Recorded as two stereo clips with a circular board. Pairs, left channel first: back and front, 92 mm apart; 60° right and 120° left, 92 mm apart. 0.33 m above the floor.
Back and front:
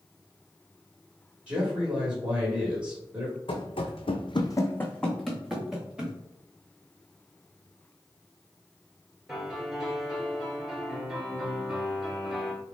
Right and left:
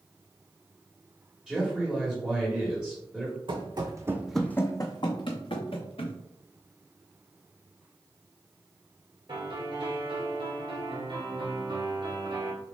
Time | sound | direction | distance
1.5 | a man speaking | 50° left | 1.4 m
3.5 | running footsteps | 150° left | 1.1 m
9.3 | a piano | 85° left | 2.5 m